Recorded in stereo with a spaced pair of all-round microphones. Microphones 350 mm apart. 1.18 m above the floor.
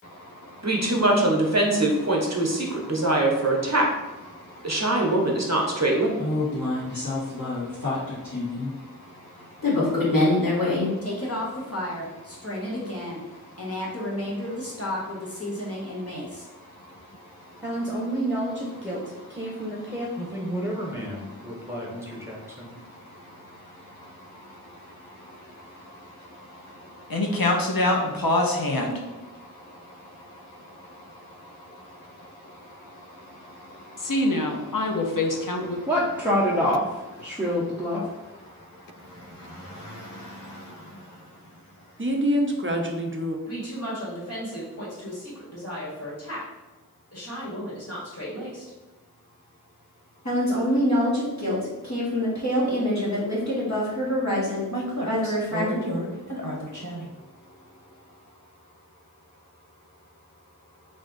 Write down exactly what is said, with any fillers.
To be too much on the defensive points to a secret desire for attack. The shy woman is not straight-lipped. Oh, blind self-love, thought D'Artagnan. They're both good men in their way. Take it off the fire, strain it again, and add the remainder of the stock with the seasoning and mace. Helen's only knowledge of guilt came from the pale... I think whatever, ma'am, replied Mister Jackson. And he counts it out in Pa's hand. See now, I will face count with... What trotted off? Shrilled the bluff. The Indians gradually drew... To be too much on defensive points to a secret desire for attack. The shy woman is not straight-laced. Helen's only knowledge of guilt came from the pale image of it lifted above her horizon by the refracted and Arthur Channing.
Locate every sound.
0.6 s a woman speaking: 50° right (ahead or behind), 0.7 m
6.2 s a woman speaking: 75° left (ahead or behind), 1.4 m
9.6 s a woman speaking: 65° left (ahead or behind), 1.7 m
11.0 s a woman speaking: 40° left (ahead or behind), 1.0 m
17.6 s a woman speaking: 5° right (ahead or behind), 0.6 m
20.2 s a man speaking: 5° right (ahead or behind), 0.7 m
27.1 s a man speaking: 80° left, 0.7 m
34.0 s a woman speaking: 65° left (ahead or behind), 0.6 m
35.9 s a woman speaking: 5° right (ahead or behind), 0.6 m
42.0 s a woman speaking: 35° right (ahead or behind), 0.5 m
43.5 s a woman speaking: 45° left (ahead or behind), 1.5 m
50.2 s a woman speaking: 50° left (ahead or behind), 1.3 m
54.7 s a woman speaking: 60° right (ahead or behind), 0.9 m